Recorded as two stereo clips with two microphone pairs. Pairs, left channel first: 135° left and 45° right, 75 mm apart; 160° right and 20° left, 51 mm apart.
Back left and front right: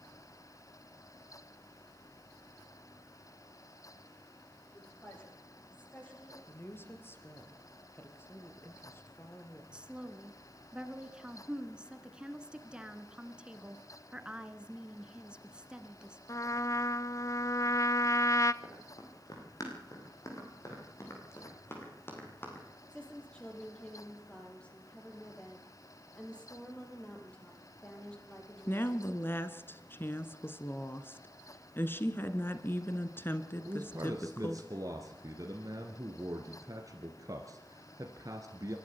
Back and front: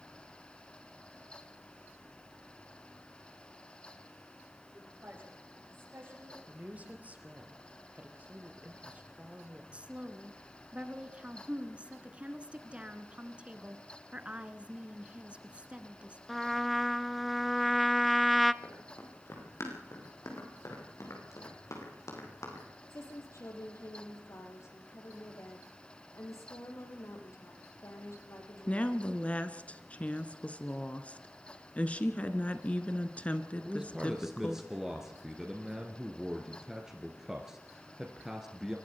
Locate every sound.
4.7 s a woman speaking: 75° left, 9 m; by 6.4 s 65° left, 9.5 m
6.5 s a woman speaking: 75° left, 3.5 m
9.7 s a woman speaking: 10° left, 1.4 m
16.3 s a trumpet: 110° left, 0.5 m
18.6 s running footsteps: 165° left, 8 m; by 22.7 s 165° right, 7.5 m
22.9 s a woman speaking: 155° right, 4 m
28.7 s a woman speaking: 160° left, 1.4 m
33.6 s a man speaking: 55° right, 2 m